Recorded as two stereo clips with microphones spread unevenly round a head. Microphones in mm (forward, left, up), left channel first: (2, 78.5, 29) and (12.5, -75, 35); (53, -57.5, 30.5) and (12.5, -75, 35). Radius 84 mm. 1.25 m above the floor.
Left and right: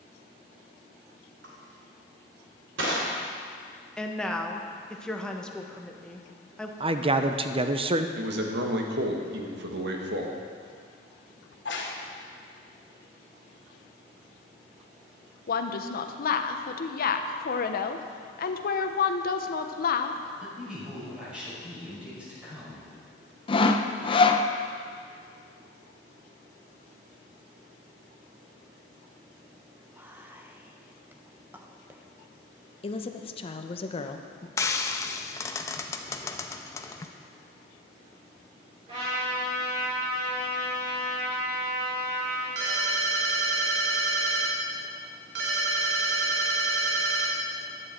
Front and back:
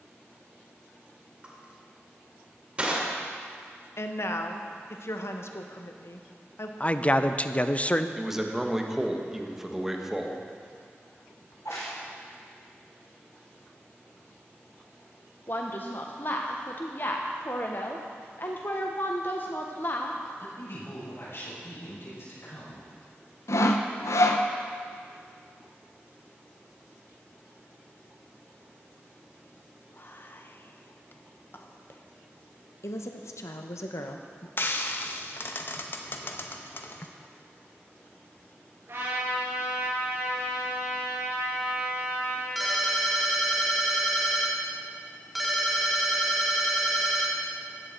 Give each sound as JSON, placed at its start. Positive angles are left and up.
{"t": 1.4, "sound": "crushing", "azimuth_deg": -95, "distance_m": 2.5}
{"t": 4.0, "sound": "a woman speaking", "azimuth_deg": 10, "distance_m": 1.1}
{"t": 6.8, "sound": "a man speaking", "azimuth_deg": -30, "distance_m": 0.7}
{"t": 8.2, "sound": "a man speaking", "azimuth_deg": -75, "distance_m": 1.6}
{"t": 11.5, "sound": "a crack", "azimuth_deg": 80, "distance_m": 1.8}
{"t": 15.5, "sound": "a woman speaking", "azimuth_deg": 75, "distance_m": 0.9}
{"t": 20.4, "sound": "a man speaking", "azimuth_deg": -5, "distance_m": 5.5}
{"t": 23.5, "sound": "sawing", "azimuth_deg": 35, "distance_m": 0.7}
{"t": 29.9, "sound": "whispering", "azimuth_deg": -10, "distance_m": 1.2}
{"t": 32.8, "sound": "a woman speaking", "azimuth_deg": 40, "distance_m": 0.8}
{"t": 34.6, "sound": "frying", "azimuth_deg": 30, "distance_m": 0.5}
{"t": 38.9, "sound": "a trumpet", "azimuth_deg": -140, "distance_m": 5.0}
{"t": 42.5, "sound": "a ringtone", "azimuth_deg": -70, "distance_m": 2.5}